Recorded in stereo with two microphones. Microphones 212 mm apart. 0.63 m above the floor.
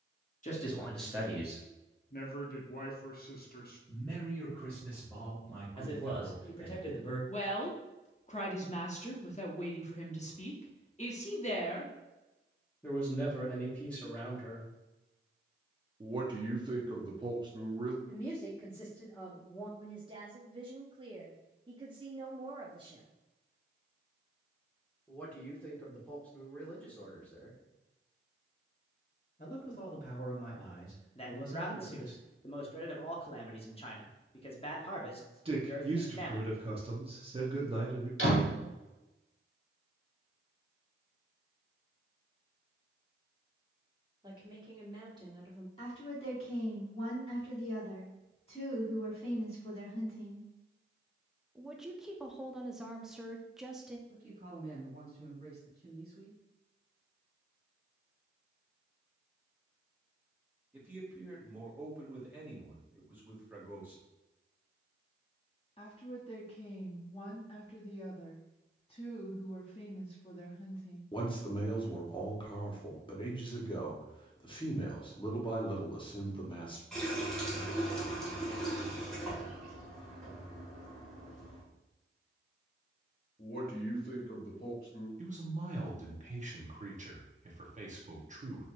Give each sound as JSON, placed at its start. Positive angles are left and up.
{"t": 0.4, "sound": "a man speaking", "side_deg": 35, "distance_m": 0.9}
{"t": 2.1, "sound": "a man speaking", "side_deg": 45, "distance_m": 0.9}
{"t": 3.9, "sound": "a man speaking", "side_deg": 10, "distance_m": 1.2}
{"t": 5.8, "sound": "a man speaking", "side_deg": 25, "distance_m": 1.2}
{"t": 7.3, "sound": "a woman speaking", "side_deg": 30, "distance_m": 0.9}
{"t": 12.8, "sound": "a man speaking", "side_deg": 5, "distance_m": 1.0}
{"t": 16.0, "sound": "a man speaking", "side_deg": -20, "distance_m": 0.7}
{"t": 18.1, "sound": "a woman speaking", "side_deg": 10, "distance_m": 0.9}
{"t": 19.8, "sound": "a woman speaking", "side_deg": -20, "distance_m": 0.6}
{"t": 25.1, "sound": "a man speaking", "side_deg": 5, "distance_m": 1.3}
{"t": 29.4, "sound": "a man speaking", "side_deg": 40, "distance_m": 1.0}
{"t": 31.1, "sound": "a man speaking", "side_deg": 25, "distance_m": 0.9}
{"t": 35.5, "sound": "a man speaking", "side_deg": -25, "distance_m": 0.8}
{"t": 38.2, "sound": "a door slam", "side_deg": 60, "distance_m": 1.3}
{"t": 44.2, "sound": "a woman speaking", "side_deg": -20, "distance_m": 1.3}
{"t": 45.8, "sound": "a woman speaking", "side_deg": 25, "distance_m": 1.6}
{"t": 51.5, "sound": "a woman speaking", "side_deg": 0, "distance_m": 0.5}
{"t": 54.1, "sound": "a man speaking", "side_deg": -40, "distance_m": 1.7}
{"t": 60.7, "sound": "a man speaking", "side_deg": -10, "distance_m": 1.4}
{"t": 65.8, "sound": "a woman speaking", "side_deg": 25, "distance_m": 0.6}
{"t": 71.1, "sound": "a man speaking", "side_deg": 20, "distance_m": 0.9}
{"t": 76.9, "sound": "a running tap", "side_deg": 5, "distance_m": 1.7}
{"t": 83.4, "sound": "a man speaking", "side_deg": 40, "distance_m": 1.2}
{"t": 85.2, "sound": "a man speaking", "side_deg": -35, "distance_m": 0.9}